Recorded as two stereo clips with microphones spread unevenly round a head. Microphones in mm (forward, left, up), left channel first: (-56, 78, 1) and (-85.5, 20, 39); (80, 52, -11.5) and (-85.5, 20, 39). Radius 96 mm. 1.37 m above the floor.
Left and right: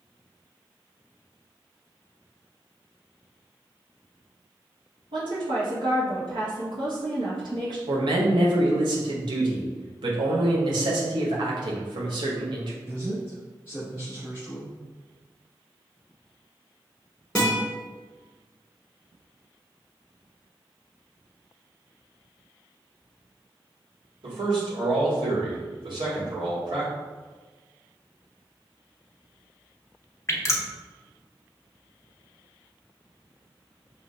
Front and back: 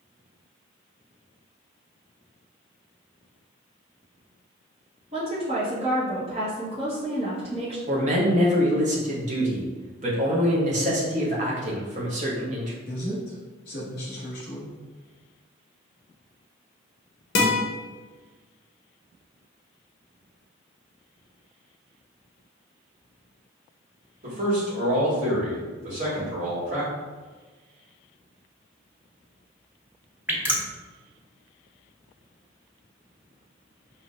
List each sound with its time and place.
5.1 s a woman speaking: 110° right, 1.5 m
7.9 s a man speaking: 115° right, 0.9 m
12.9 s a man speaking: 35° right, 1.9 m
17.4 s a guitar: 35° right, 0.8 m
24.2 s a man speaking: 115° right, 1.9 m
30.3 s dripping: 110° left, 0.9 m